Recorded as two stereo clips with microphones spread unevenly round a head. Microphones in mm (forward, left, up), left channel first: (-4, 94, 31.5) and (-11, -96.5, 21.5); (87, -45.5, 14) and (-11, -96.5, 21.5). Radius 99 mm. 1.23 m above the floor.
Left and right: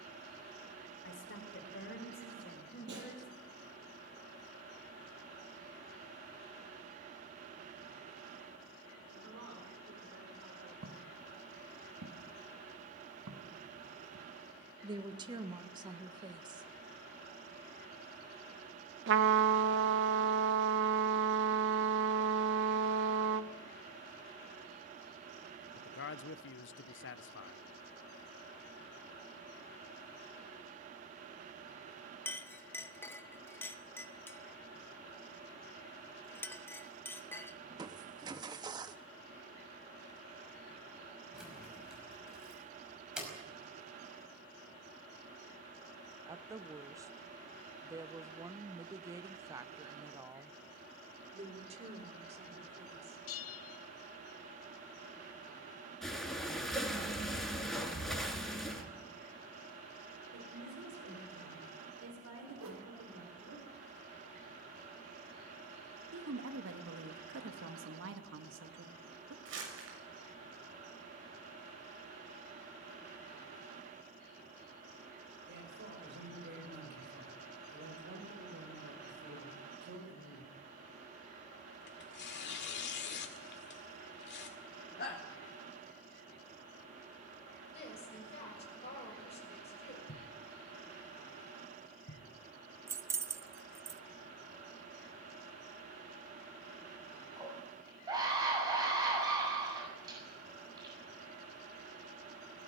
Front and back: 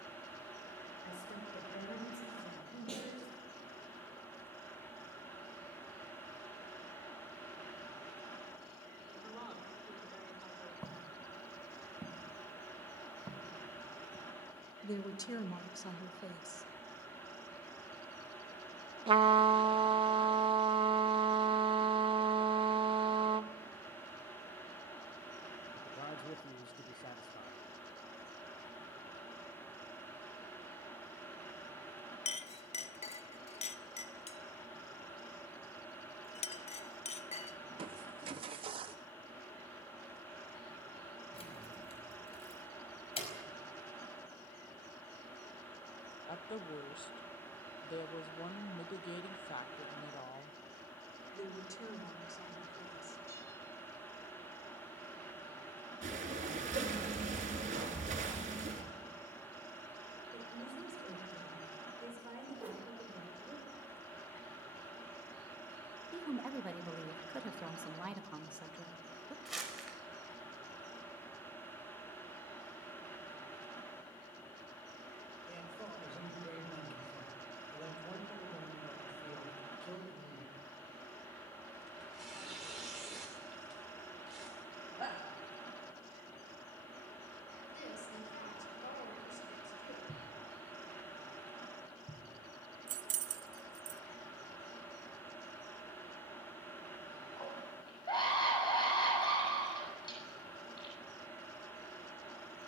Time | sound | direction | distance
1.0 | a woman speaking | 60° left | 3.5 m
2.9 | a snare drum | 55° right | 8.5 m
9.1 | a woman speaking | 65° right | 3.5 m
10.8 | footsteps | 65° right | 2.5 m
14.8 | a woman speaking | 25° right | 1.4 m
19.1 | a trumpet | 110° right | 1.1 m
25.8 | a man speaking | 80° left | 0.7 m
32.2 | a clink | 10° left | 0.7 m
37.7 | crushing | 160° right | 0.7 m
41.3 | keys jangling | 5° right | 5 m
46.3 | a woman speaking | 20° right | 0.6 m
51.3 | a woman speaking | 35° right | 3 m
53.3 | a bell | 100° left | 0.6 m
56.0 | breathing | 175° left | 3.5 m
60.3 | a woman speaking | 85° right | 5.5 m
62.6 | a whoosh | 80° right | 4 m
66.1 | a woman speaking | 75° right | 1.9 m
69.5 | crumpling | 65° right | 6.5 m
75.5 | a man speaking | 55° right | 6.5 m
81.9 | tearing paper | 120° left | 2 m
85.0 | a shout | 130° left | 1.9 m
87.7 | a woman speaking | 30° left | 6.5 m
90.1 | a thud | 115° left | 3 m
92.9 | keys jangling | 170° right | 0.5 m
97.4 | a scream | 20° right | 8 m